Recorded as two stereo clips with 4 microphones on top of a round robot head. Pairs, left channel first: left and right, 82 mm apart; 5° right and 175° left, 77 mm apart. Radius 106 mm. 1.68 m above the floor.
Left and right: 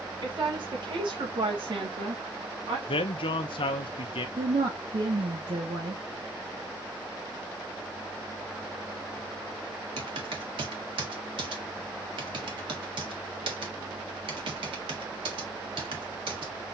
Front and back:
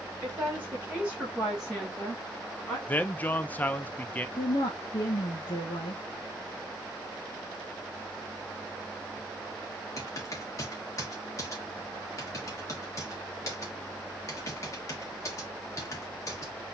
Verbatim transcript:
If that is the case, replied Santa, I... Then John's silence began. Do not give me joy.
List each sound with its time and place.
0.2 s a woman speaking: 115° right, 3 m; by 2.8 s 90° right, 2.5 m
2.9 s a man speaking: 65° left, 0.7 m
4.4 s a woman speaking: 55° right, 1.1 m
10.0 s typing on a keyboard: 60° right, 1.3 m